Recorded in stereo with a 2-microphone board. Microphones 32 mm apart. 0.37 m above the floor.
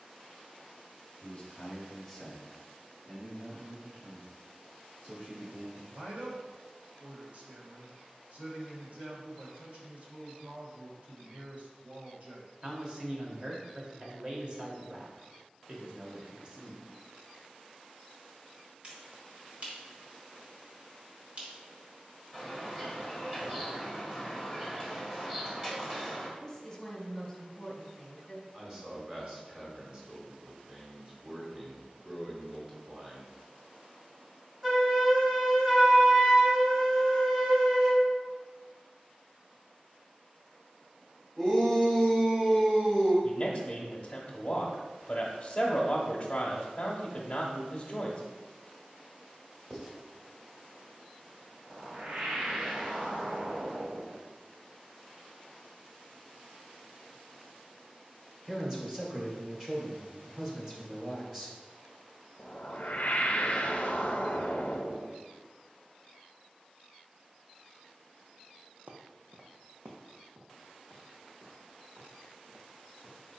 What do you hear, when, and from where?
1.2 s a man speaking: 35° left (ahead or behind), 1.1 m; by 5.8 s 65° right (ahead or behind), 2 m
5.9 s a man speaking: 50° right (ahead or behind), 1.3 m
12.6 s a man speaking: 35° right (ahead or behind), 0.9 m
18.8 s a finger snap: 40° right (ahead or behind), 1.4 m
22.3 s a bird: 20° right (ahead or behind), 1.8 m
26.4 s a woman speaking: 15° left (ahead or behind), 1.2 m
28.5 s a man speaking: 30° right (ahead or behind), 1.5 m
34.6 s a flute: 20° right (ahead or behind), 1.3 m
41.4 s a shout: 10° left (ahead or behind), 1.5 m
43.2 s a man speaking: 25° left (ahead or behind), 1.0 m
49.7 s writing: 15° right (ahead or behind), 1.2 m
51.7 s a whoosh: 45° right (ahead or behind), 2 m
58.5 s a man speaking: 15° right (ahead or behind), 1.0 m
62.4 s a whoosh: 55° left (ahead or behind), 0.5 m
68.9 s footsteps: 60° right (ahead or behind), 0.8 m; by 73.2 s 55° right (ahead or behind), 3.5 m